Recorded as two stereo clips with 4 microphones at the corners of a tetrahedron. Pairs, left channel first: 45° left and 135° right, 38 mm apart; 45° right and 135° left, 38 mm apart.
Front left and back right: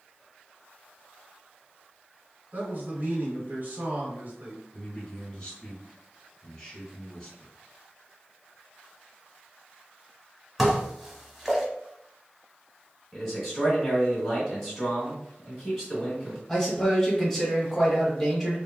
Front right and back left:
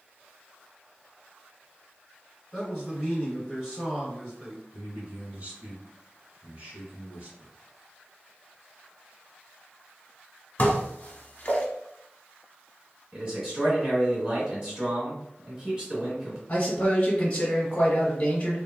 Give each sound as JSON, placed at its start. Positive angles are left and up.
{"t": 2.5, "sound": "a man speaking", "azimuth_deg": -145, "distance_m": 1.3}
{"t": 4.7, "sound": "a man speaking", "azimuth_deg": 110, "distance_m": 1.5}
{"t": 10.6, "sound": "dishes clattering", "azimuth_deg": -55, "distance_m": 0.8}
{"t": 13.1, "sound": "a man speaking", "azimuth_deg": 130, "distance_m": 1.5}
{"t": 16.5, "sound": "a man speaking", "azimuth_deg": -25, "distance_m": 1.1}